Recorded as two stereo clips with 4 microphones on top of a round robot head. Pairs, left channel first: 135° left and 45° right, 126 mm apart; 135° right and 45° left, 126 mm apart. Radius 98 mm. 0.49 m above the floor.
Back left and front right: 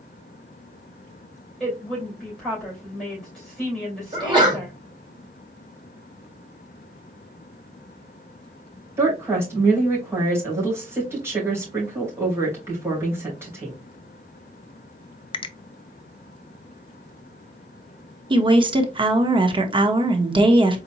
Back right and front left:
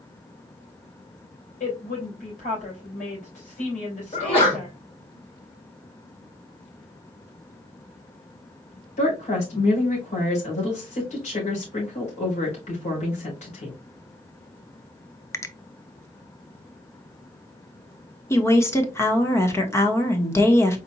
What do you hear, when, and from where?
1.6 s a woman speaking: 130° right, 3 m
4.1 s a sneeze: 95° right, 3.5 m
9.0 s a woman speaking: 115° right, 3 m
15.3 s a finger snap: 165° left, 0.6 m
18.3 s a woman speaking: 75° right, 1.1 m